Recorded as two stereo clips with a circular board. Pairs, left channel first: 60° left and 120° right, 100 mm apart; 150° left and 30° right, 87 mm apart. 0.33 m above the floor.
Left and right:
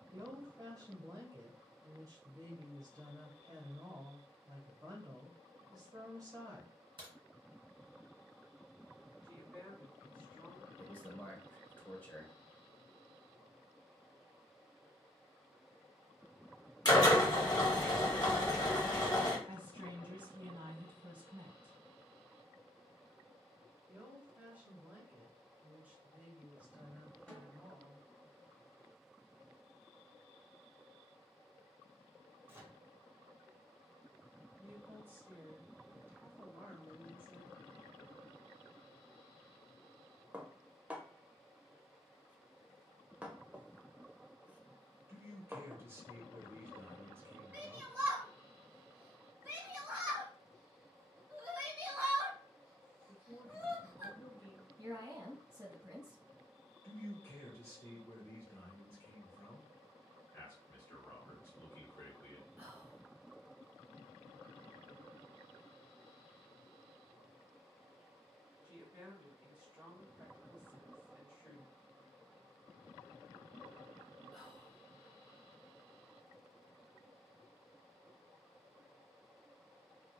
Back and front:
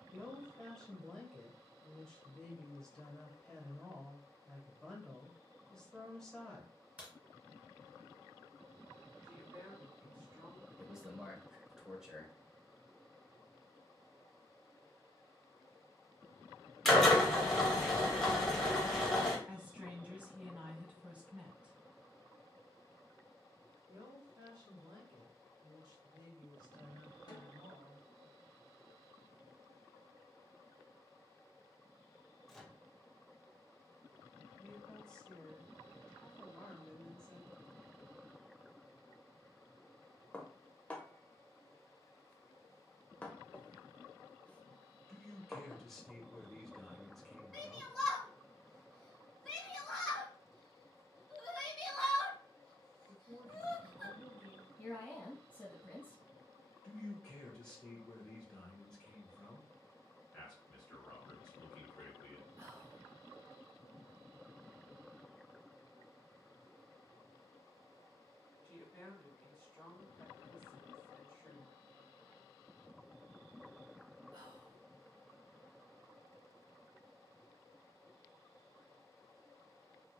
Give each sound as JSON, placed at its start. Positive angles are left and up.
{"t": 0.1, "sound": "a woman speaking", "azimuth_deg": -130, "distance_m": 1.4}
{"t": 7.0, "sound": "a crack", "azimuth_deg": -105, "distance_m": 2.0}
{"t": 9.2, "sound": "a woman speaking", "azimuth_deg": -5, "distance_m": 1.4}
{"t": 10.8, "sound": "a man speaking", "azimuth_deg": 40, "distance_m": 0.9}
{"t": 16.9, "sound": "a drill", "azimuth_deg": 65, "distance_m": 1.0}
{"t": 19.5, "sound": "a woman speaking", "azimuth_deg": -100, "distance_m": 1.8}
{"t": 23.9, "sound": "a woman speaking", "azimuth_deg": -50, "distance_m": 1.4}
{"t": 27.3, "sound": "a snare drum", "azimuth_deg": 140, "distance_m": 1.1}
{"t": 32.5, "sound": "a microwave", "azimuth_deg": -130, "distance_m": 0.7}
{"t": 34.6, "sound": "a woman speaking", "azimuth_deg": -145, "distance_m": 1.2}
{"t": 40.3, "sound": "dishes clattering", "azimuth_deg": -170, "distance_m": 0.5}
{"t": 45.1, "sound": "a man speaking", "azimuth_deg": -130, "distance_m": 0.9}
{"t": 47.5, "sound": "a shout", "azimuth_deg": -125, "distance_m": 1.4}
{"t": 53.1, "sound": "a woman speaking", "azimuth_deg": 25, "distance_m": 1.4}
{"t": 54.8, "sound": "a woman speaking", "azimuth_deg": -150, "distance_m": 1.4}
{"t": 56.8, "sound": "a man speaking", "azimuth_deg": 80, "distance_m": 0.9}
{"t": 62.6, "sound": "whispering", "azimuth_deg": -65, "distance_m": 1.3}
{"t": 68.6, "sound": "a woman speaking", "azimuth_deg": -155, "distance_m": 1.2}
{"t": 74.3, "sound": "whispering", "azimuth_deg": -25, "distance_m": 1.4}